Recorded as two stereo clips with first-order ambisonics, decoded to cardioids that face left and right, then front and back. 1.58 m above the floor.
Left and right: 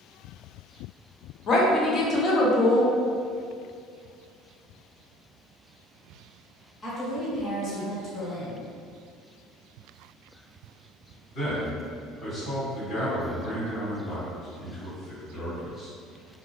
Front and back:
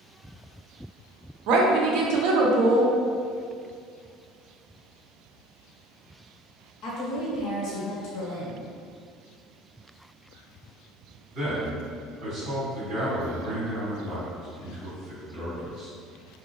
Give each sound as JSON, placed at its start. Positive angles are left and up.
{"t": 1.5, "sound": "a woman speaking", "azimuth_deg": 150, "distance_m": 0.5}
{"t": 6.8, "sound": "a woman speaking", "azimuth_deg": 25, "distance_m": 1.2}
{"t": 11.3, "sound": "a man speaking", "azimuth_deg": 125, "distance_m": 1.9}